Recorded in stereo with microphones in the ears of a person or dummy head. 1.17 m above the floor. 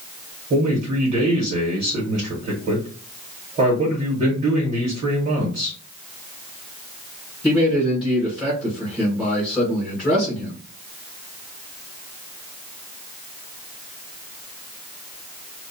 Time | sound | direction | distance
0.5 | a man speaking | 40° right (ahead or behind) | 1.0 m
7.4 | a man speaking | centre (ahead or behind) | 1.0 m